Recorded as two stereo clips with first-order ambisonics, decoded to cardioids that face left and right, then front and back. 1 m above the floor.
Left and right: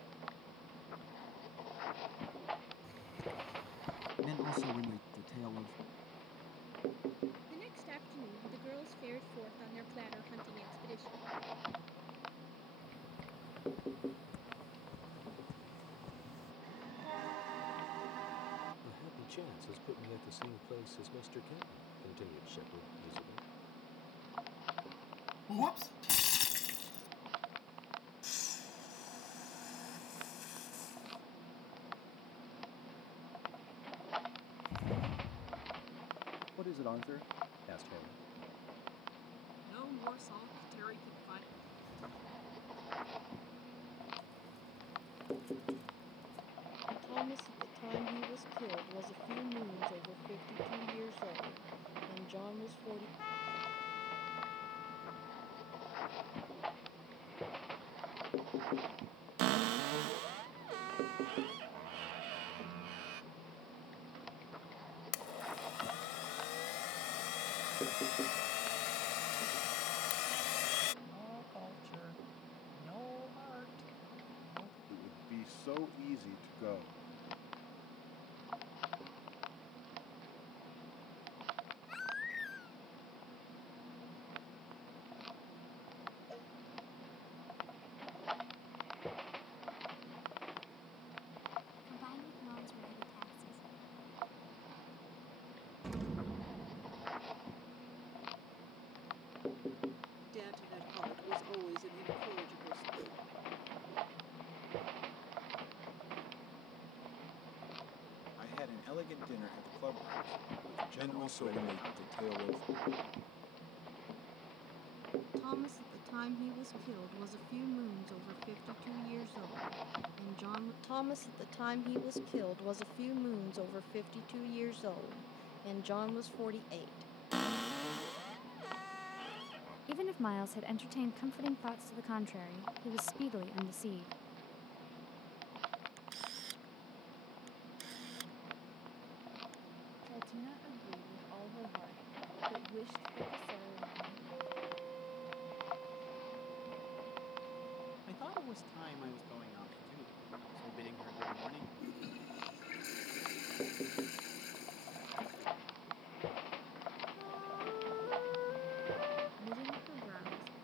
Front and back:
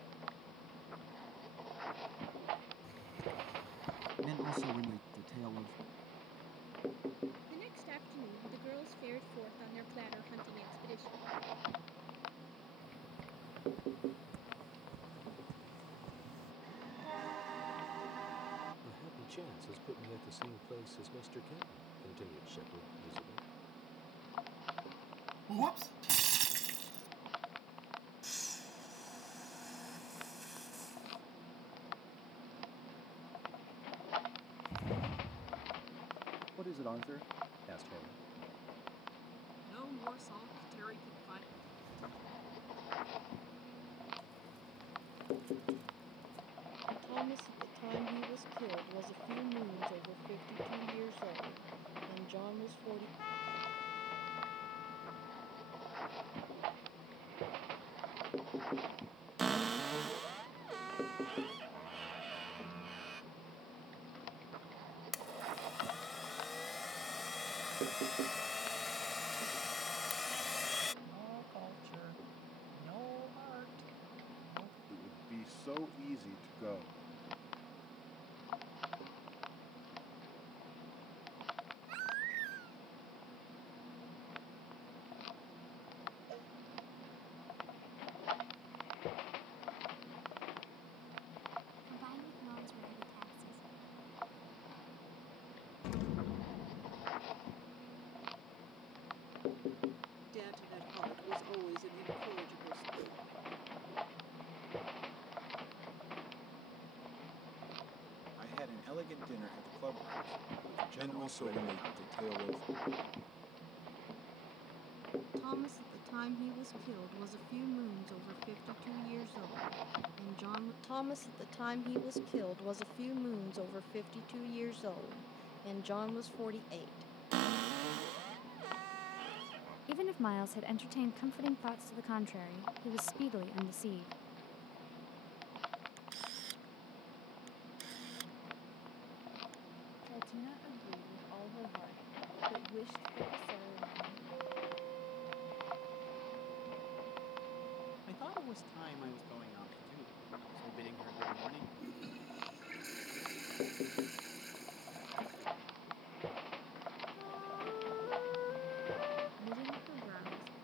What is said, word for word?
And then also in like the tale of... The next afternoon, the girls fared forth on their platter hunting expedition. A happy chance has put me at the same place as Mister Kenton, continued Shepard easily. Whoops! What is it, Arthur? Asked Harry. No more salt Terry could find. Thomas, at the time he was killed, was a few moons over fifty-two years old, and John was forty. No culture, no art. It would be so easy to go. Combined with loans for heavy taxes. Danton at heart was always an incorrigible spirit. I had an elegant dinner at the clubhouse. And also in the tale of... Thomas, at the time he was killed, was a few moons over fifty-two years old, and John... Thomas, at the time he was killed, was a few moons over fifty-two years old, and John was forty-eight. Even if Miles had entertained comforting thoughts to the contrary, he was speedily undeceived. Titania agreed with all her heart, but wished that the ceremony... I thought it was time I was going off too, so bidding her good morning.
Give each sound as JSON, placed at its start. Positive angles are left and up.
{"t": 2.8, "sound": "footsteps", "azimuth_deg": -170}
{"t": 4.2, "sound": "a man speaking", "azimuth_deg": 140}
{"t": 7.5, "sound": "a woman speaking", "azimuth_deg": -160}
{"t": 12.8, "sound": "footsteps", "azimuth_deg": 130}
{"t": 16.6, "sound": "a bell", "azimuth_deg": -125}
{"t": 18.8, "sound": "a man speaking", "azimuth_deg": 95}
{"t": 25.5, "sound": "breaking glass", "azimuth_deg": 140}
{"t": 28.2, "sound": "breathing", "azimuth_deg": 95}
{"t": 36.6, "sound": "a man speaking", "azimuth_deg": 100}
{"t": 39.7, "sound": "a woman speaking", "azimuth_deg": 85}
{"t": 41.5, "sound": "a cupboard door", "azimuth_deg": 170}
{"t": 47.0, "sound": "a woman speaking", "azimuth_deg": 170}
{"t": 53.2, "sound": "a trumpet", "azimuth_deg": 50}
{"t": 59.4, "sound": "a cupboard door", "azimuth_deg": -110}
{"t": 65.1, "sound": "a blender", "azimuth_deg": 80}
{"t": 71.0, "sound": "a woman speaking", "azimuth_deg": -175}
{"t": 74.9, "sound": "a man speaking", "azimuth_deg": 90}
{"t": 81.9, "sound": "a baby crying", "azimuth_deg": 165}
{"t": 86.3, "sound": "a cowbell", "azimuth_deg": 180}
{"t": 91.8, "sound": "a woman speaking", "azimuth_deg": 150}
{"t": 95.8, "sound": "an explosion", "azimuth_deg": -15}
{"t": 100.3, "sound": "a woman speaking", "azimuth_deg": -150}
{"t": 102.9, "sound": "a whoosh", "azimuth_deg": -165}
{"t": 108.4, "sound": "a man speaking", "azimuth_deg": 115}
{"t": 110.9, "sound": "a man speaking", "azimuth_deg": 95}
{"t": 115.4, "sound": "a woman speaking", "azimuth_deg": -135}
{"t": 120.8, "sound": "a woman speaking", "azimuth_deg": 70}
{"t": 127.3, "sound": "a cupboard door", "azimuth_deg": 180}
{"t": 129.9, "sound": "a woman speaking", "azimuth_deg": 25}
{"t": 136.0, "sound": "a camera shutter", "azimuth_deg": -145}
{"t": 140.0, "sound": "a woman speaking", "azimuth_deg": -30}
{"t": 144.3, "sound": "a flute", "azimuth_deg": -160}
{"t": 148.1, "sound": "a man speaking", "azimuth_deg": 30}
{"t": 151.8, "sound": "a toilet flushing", "azimuth_deg": 95}
{"t": 157.2, "sound": "a flute", "azimuth_deg": 50}
{"t": 159.4, "sound": "a woman speaking", "azimuth_deg": -165}